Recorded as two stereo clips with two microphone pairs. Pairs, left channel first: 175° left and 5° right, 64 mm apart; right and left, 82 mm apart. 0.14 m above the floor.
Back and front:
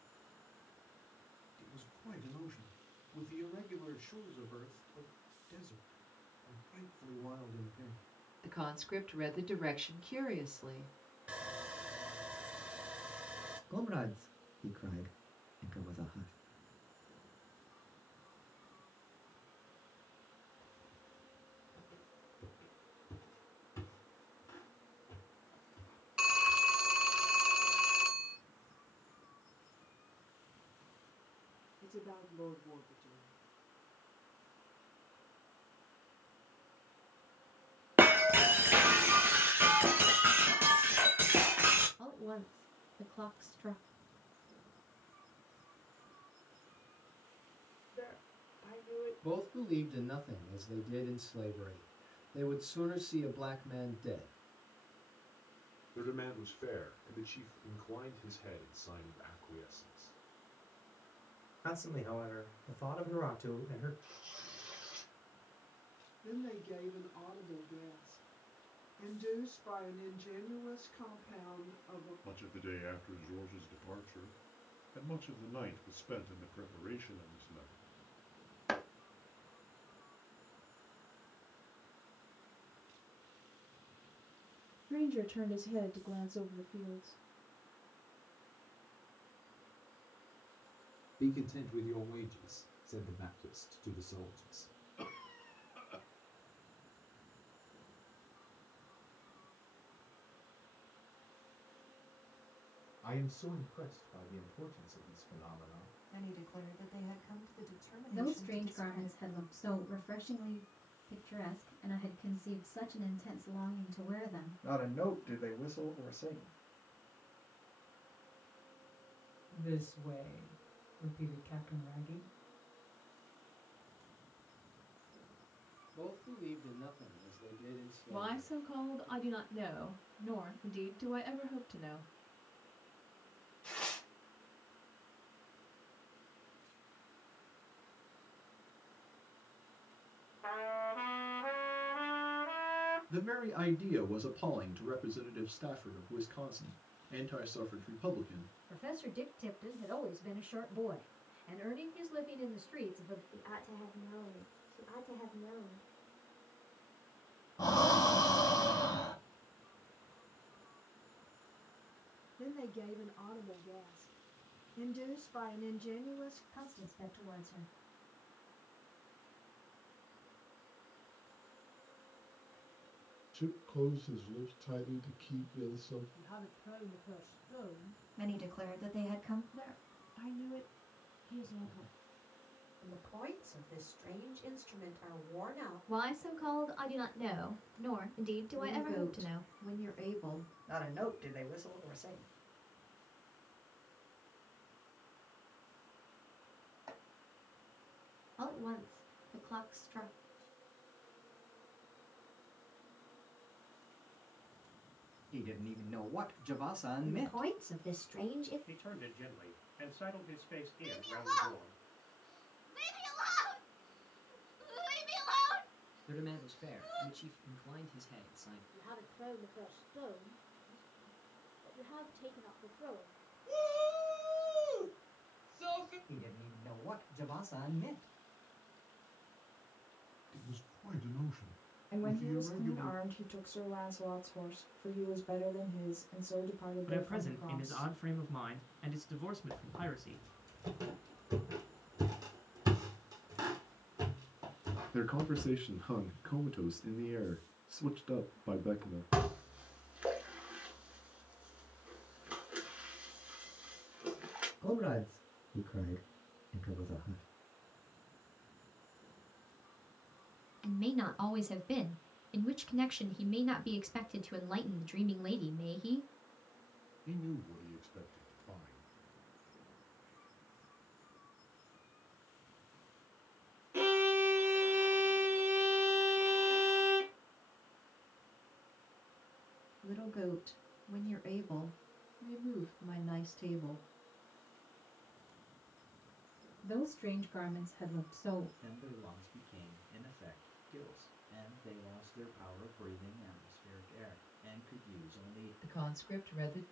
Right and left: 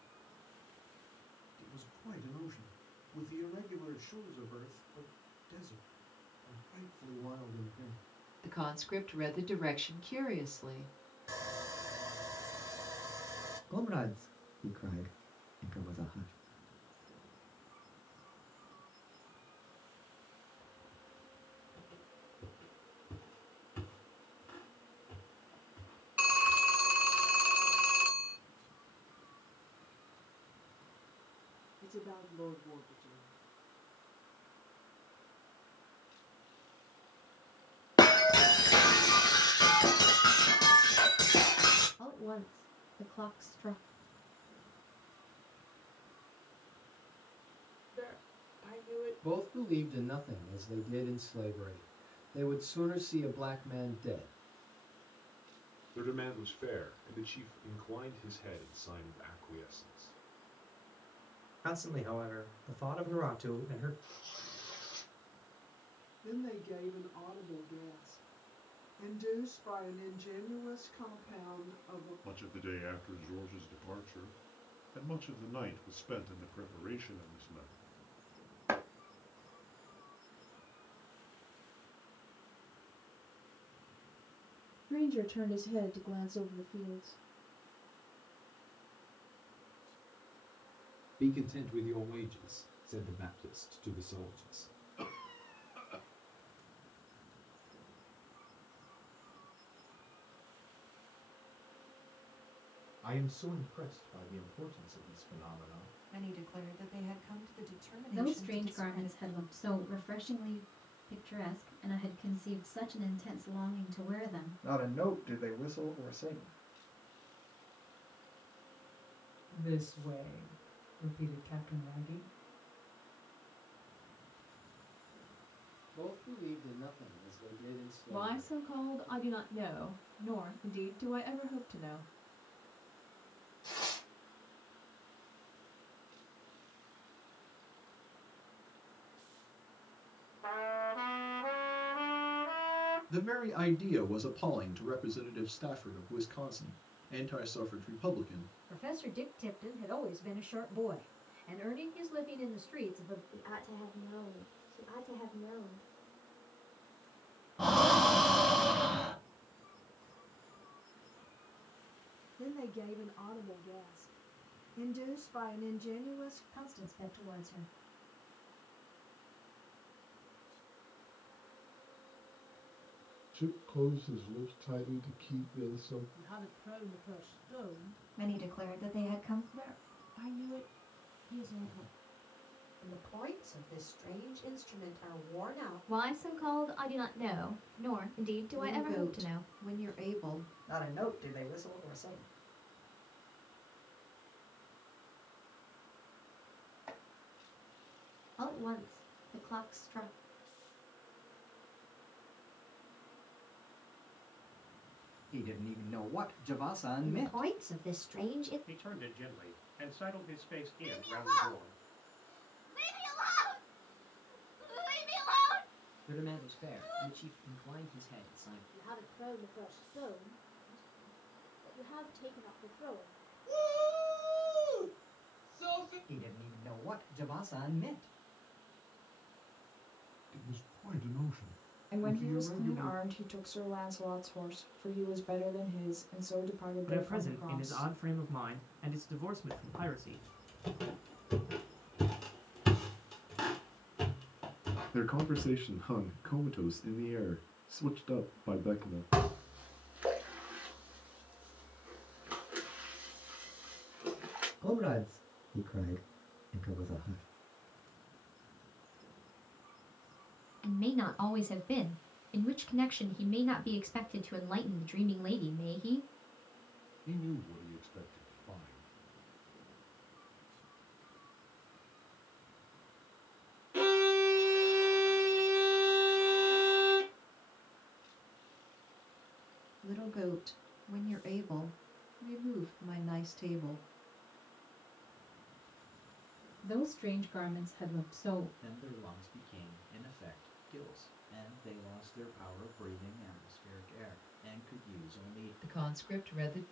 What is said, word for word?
It was quite an ocean, with the irregular shores of Earth, but desert, and frightfully wild and grim. The conscript read the direction curiously. "Comrades," he cried, and there was a hush. It's about Lord Warburton. All at once, the clock struck. There, I knew it. Both believed in nothing as they did in slavery. They would sooner see a black man dead. Their demand was fair, and the chief inclined his head in sign of acquiescence. Constantly, however, the thought of Naratu and her... Then they gave an audible gasp, induced by an ingenuous compound of a... Much of the day after George's departure, and much of the night was spent in the preparation of this method. Ranger turned his head to glance over the fields. "Be content with your wages," said the Baptist to the soldiers. "I am so impressed by the importance of these phenomena." Many declared that they had come to the determination... Those strange garments had looked so refreshingly picturesque, and I had conceived such an intense longing to wear them. Not a note did they whistle or sing. "This way," repeated Captain Wragge. Both believed in nothing as they did in slavery. Why so called, I do not know, nor, indeed, do I ever hope to know. The very idea was appalling to Representative Stafford of Wisconsin, anti-suffrage Republican. Professor Dick Tipton had always been a sharp boy, and earning his living in the streets of the... He ought to have known. She ought to have known. Then they gave an audible gasp, induced by an ingenuous... Constance stepped towards her. Chip closed his lips tightly to keep in some... You haven't thrown the first stone. Many declared that they had come... There, I knew it. He is not home. And the points of this strange instrument are worn out. Why so called, I do not know, nor, indeed, do I ever hope to know. When you're able. Not a note did they whistle or sing. All at once, the clock struck. He didn't even know what Javasan meant. The points of this strange... He turned it gently and sidled his face in round the door. Leave me alone! Leave me alone! Their demand was fair, and the chief inclined his head in sign. You haven't thrown the first stone, but you have taken up the throwing. Woo! Sophie! He didn't even know what Javasan meant. It was quite an ocean. And when he was clean armed, he took Sir Lancelot's horse, for he was better than his, and so departed. But at present, in his odd frame of mind, and its divorcement from piracy. Their conversation hung comatose in the air, switched up by Vecna. "Comrades," he cried, and there was a hush. And may not always have been, in which connection he may not be expected to enlighten the dreaming lady, may he? He knew what he expected to find. Little goat, when you're able, remove my nice table. Those strange garments had looked so... Then their lungs became, in effect, gills, and they lost their power of breathing atmospheric air, and could use only... The conscript read the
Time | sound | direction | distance
1.6 | a man speaking | 115° right | 2.5 m
8.4 | a woman speaking | 35° right | 1.6 m
11.3 | sawing | 50° left | 0.9 m
13.7 | a man speaking | 40° right | 1.0 m
20.6 | a squeak | 150° right | 2.5 m
26.2 | a phone ringing | 45° left | 1.1 m
31.8 | a woman speaking | 130° right | 2 m
38.0 | breaking glass | 60° right | 0.8 m
42.0 | a woman speaking | 55° right | 1.6 m
47.9 | a woman speaking | 175° right | 2.5 m
49.2 | a man speaking | 40° left | 1.6 m
56.0 | a man speaking | 155° right | 3 m
61.6 | a man speaking | 175° left | 2 m
64.0 | tearing paper | 75° right | 2.5 m
66.2 | a woman speaking | 130° right | 2 m
72.2 | a man speaking | 155° right | 1.3 m
78.7 | chopping | 85° left | 0.6 m
84.9 | a woman speaking | 65° right | 2.5 m
91.2 | a man speaking | 160° left | 2.5 m
95.0 | a cough | 150° right | 1.6 m
103.0 | a man speaking | 160° left | 1.7 m
106.1 | a woman speaking | 170° left | 2.5 m
108.1 | a woman speaking | 175° right | 1.8 m
114.6 | a man speaking | 145° right | 2 m
119.5 | a woman speaking | 135° right | 3.5 m
126.0 | a man speaking | 125° right | 2.5 m
128.1 | a woman speaking | 95° right | 1.7 m
133.6 | tearing paper | 115° right | 1.8 m
140.4 | a trumpet | 125° right | 1.6 m
143.1 | a man speaking | 10° right | 1.3 m
148.7 | a woman speaking | 30° left | 1.4 m
153.3 | a woman speaking | 135° right | 3 m
157.6 | breathing | straight behind | 0.8 m
162.4 | a woman speaking | 130° right | 1.3 m
166.5 | a woman speaking | 130° right | 3.5 m
173.3 | a man speaking | 85° left | 1.2 m
176.2 | a woman speaking | 160° left | 1.9 m
178.2 | a woman speaking | 65° right | 1.4 m
179.5 | a woman speaking | 120° left | 1.7 m
182.8 | a woman speaking | 50° right | 3.5 m
185.9 | a woman speaking | 35° left | 1.2 m
188.6 | a woman speaking | 175° left | 1.4 m
190.7 | a man speaking | 75° right | 3 m
196.9 | chopping | 15° left | 1.4 m
198.4 | a woman speaking | 45° right | 2.5 m
205.3 | a man speaking | 50° right | 1.6 m
207.1 | a woman speaking | 140° left | 1.2 m
208.7 | a man speaking | 155° right | 1.6 m
210.8 | a shout | 110° right | 1.1 m
216.1 | a man speaking | 80° right | 1.1 m
218.7 | a woman speaking | 60° right | 3 m
223.5 | a shout | 75° right | 2.5 m
226.1 | a man speaking | 150° right | 3 m
230.3 | a man speaking | 60° left | 1.7 m
231.9 | a woman speaking | straight behind | 1.3 m
236.9 | a man speaking | 75° left | 1.3 m
239.5 | a squeak | 5° right | 1.7 m
244.9 | a man speaking | 40° right | 1.1 m
249.1 | dishes clattering | 35° left | 0.9 m
254.6 | a man speaking | 150° left | 1.8 m
260.6 | a woman speaking | 65° right | 1.0 m
267.1 | a man speaking | 65° right | 1.6 m
273.7 | a violin | 25° left | 1.5 m
279.8 | a woman speaking | 175° right | 1.1 m
286.6 | a woman speaking | 145° right | 3 m
288.6 | a man speaking | 20° right | 1.4 m
295.6 | a woman speaking | 175° right | 2.5 m